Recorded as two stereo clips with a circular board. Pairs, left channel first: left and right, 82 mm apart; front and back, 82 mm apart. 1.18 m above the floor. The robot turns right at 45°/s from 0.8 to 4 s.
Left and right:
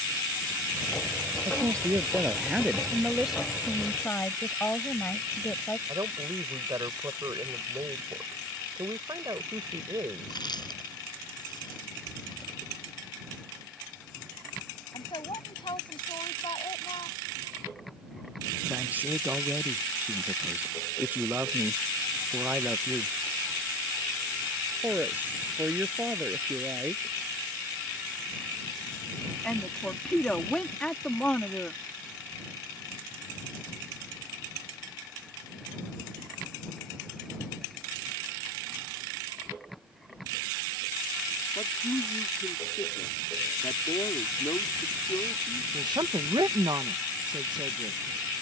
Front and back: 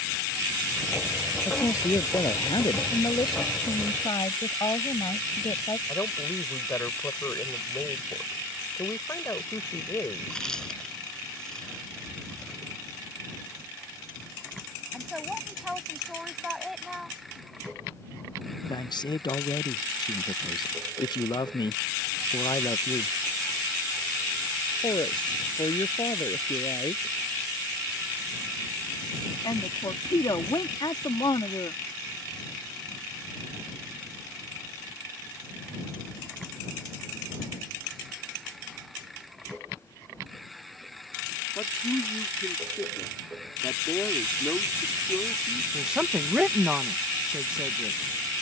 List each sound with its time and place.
1.4 s a man speaking: 60° right; by 2.8 s straight ahead
2.9 s a woman speaking: 25° right; by 5.8 s 25° left
5.9 s a woman speaking: 55° right
10.2 s chewing: 80° left
14.9 s a woman speaking: 95° left
18.6 s a man speaking: 20° right
24.8 s a woman speaking: 20° right
29.4 s a woman speaking: 10° left
41.5 s a man speaking: 60° left
45.7 s a woman speaking: 100° right